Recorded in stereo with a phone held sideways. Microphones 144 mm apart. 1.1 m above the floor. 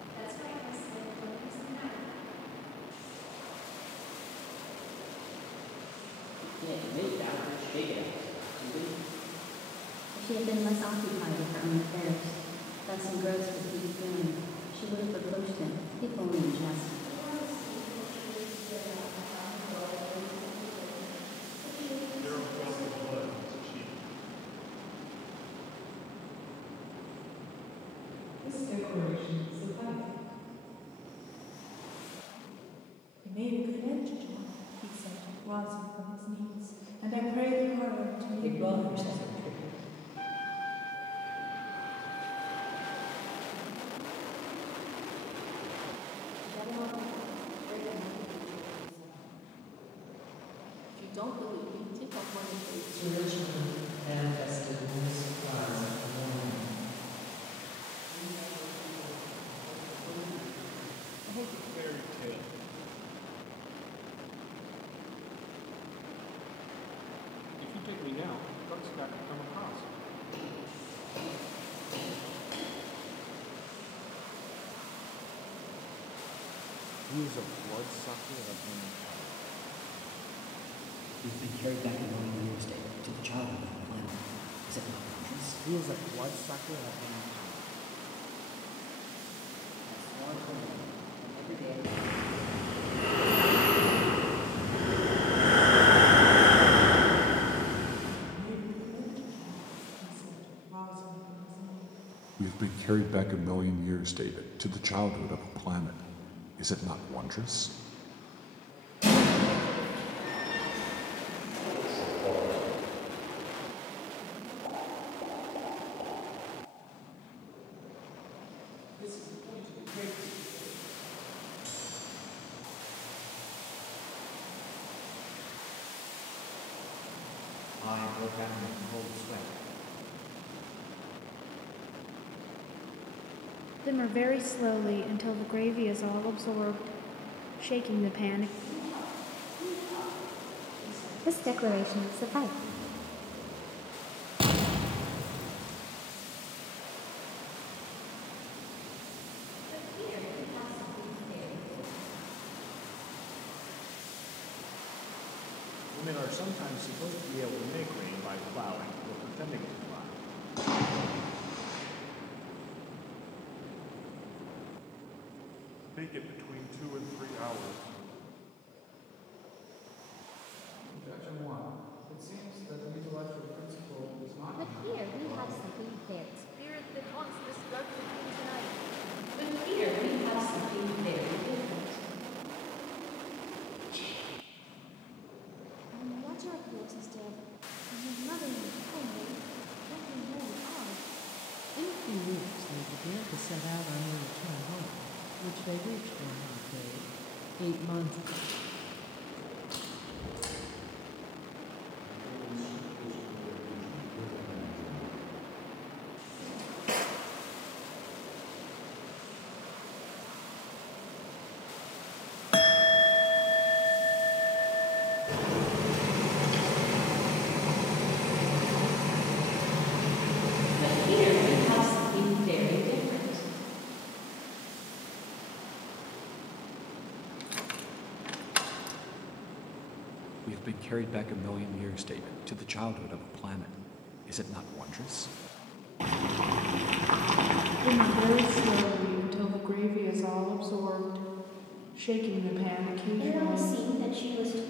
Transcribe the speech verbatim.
If she had been less occupied with her own affairs, thus engrossed with these women, she would have approached them, if only in jest. This declaration is the Bible. You made a good end, John, he said, rising from his knees, and I pray the Lord to make you well. If you don't believe me, take off one of these. Sir Richard manifested no surprise at the morning. I hope it's a fairy tale. If you take me now, Buck's got to come across. He was a bloodsucker of a human child. He's been carried back to Roman real estate to the child on the planet. Is it not dangerous? He was a bloodsucker of a human child. Every day. We have been carried back a million years, David, to the childhood of a planet. Is it not wondrous? I broke out in a cold sweat. Simmer very slowly until the gravy is all absorbed, shaking the pan. This declaration is the pipe. Women are sometimes supposed to be able to make rain by plowing or pretending to plow. Take it between two and three hours. Objection one. It seems that the intellectual principle is not. But here we have something there. Spirit that haunts this dark between tonight. But here we have something very different. Watch out, Lord, instead. And his mother and family don't know where we are. In a few weeks, they began to set out on their return home, which they reached in one day, eight months ago. We have been carried back a million years, David, to the childhood of a planet. Is it not wondrous? Simmer very slowly until the gravy is all absorbed, shaking the pan occasionally. It all seemed that she was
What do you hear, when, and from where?
0.1 s a woman speaking: 20° left (ahead or behind), 5 m
6.4 s a man speaking: 60° left (ahead or behind), 1.8 m
10.2 s a woman speaking: 10° left (ahead or behind), 1.6 m
17.0 s a woman speaking: centre (ahead or behind), 5.5 m
22.2 s a man speaking: 5° left (ahead or behind), 1.7 m
28.4 s a woman speaking: 50° left (ahead or behind), 4 m
33.2 s a woman speaking: 40° right (ahead or behind), 2 m
38.4 s a man speaking: 50° right (ahead or behind), 3 m
40.2 s a trumpet: 45° left (ahead or behind), 1.6 m
46.3 s a woman speaking: 50° right (ahead or behind), 3.5 m
50.9 s a woman speaking: 40° right (ahead or behind), 1.9 m
52.9 s a woman speaking: 65° left (ahead or behind), 5.5 m
58.1 s a man speaking: 40° right (ahead or behind), 4 m
61.3 s a man speaking: 85° right, 1.2 m
67.6 s a man speaking: 35° left (ahead or behind), 1.2 m
70.3 s ticking: 25° left (ahead or behind), 4 m
77.1 s a man speaking: 35° left (ahead or behind), 0.7 m
81.2 s a man speaking: 55° right (ahead or behind), 1.6 m
85.7 s a man speaking: 35° right (ahead or behind), 0.8 m
89.9 s a man speaking: 50° right (ahead or behind), 2.5 m
91.8 s breathing: 80° left, 4.5 m
98.3 s a woman speaking: 40° right (ahead or behind), 3.5 m
102.4 s a man speaking: 25° right (ahead or behind), 0.6 m
109.0 s a door slam: 65° left (ahead or behind), 5 m
111.9 s a man speaking: centre (ahead or behind), 5 m
114.7 s a pop: 75° left (ahead or behind), 5.5 m
119.0 s a woman speaking: 15° left (ahead or behind), 5.5 m
121.7 s a chime: 60° left (ahead or behind), 3 m
127.8 s a man speaking: 55° left (ahead or behind), 1.5 m
133.8 s a woman speaking: 65° left (ahead or behind), 0.6 m
138.6 s a woman speaking: 25° left (ahead or behind), 4 m
141.2 s a woman speaking: 20° right (ahead or behind), 0.6 m
142.6 s a man speaking: 75° right (ahead or behind), 1.2 m
144.4 s an explosion: 40° right (ahead or behind), 0.6 m
149.7 s a woman speaking: 80° left, 4 m
155.9 s a man speaking: 20° right (ahead or behind), 1.3 m
160.6 s a splash: 25° left (ahead or behind), 3 m
166.0 s a man speaking: 15° right (ahead or behind), 1.2 m
170.9 s a man speaking: 30° right (ahead or behind), 4 m
174.6 s a woman speaking: 20° right (ahead or behind), 0.6 m
176.4 s a woman speaking: 15° left (ahead or behind), 1.0 m
179.4 s a woman speaking: 80° left, 4.5 m
183.9 s whispering: 65° left (ahead or behind), 1.2 m
185.9 s a woman speaking: 20° right (ahead or behind), 1.2 m
191.8 s a woman speaking: 30° left (ahead or behind), 0.7 m
198.3 s chewing: 30° left (ahead or behind), 2 m
202.0 s a man speaking: 80° left, 5.5 m
204.2 s a man speaking: 70° left (ahead or behind), 3 m
206.4 s a drawer: 70° right (ahead or behind), 0.8 m
212.5 s a bell: 40° left (ahead or behind), 0.8 m
215.3 s boiling: 30° right (ahead or behind), 3 m
220.8 s a woman speaking: 75° left (ahead or behind), 3.5 m
227.4 s keys jangling: 10° right (ahead or behind), 0.5 m
230.5 s a man speaking: 5° right (ahead or behind), 0.6 m
236.0 s boiling: 55° right (ahead or behind), 0.6 m
237.8 s a woman speaking: 35° right (ahead or behind), 1.6 m
243.2 s a woman speaking: 45° right (ahead or behind), 3 m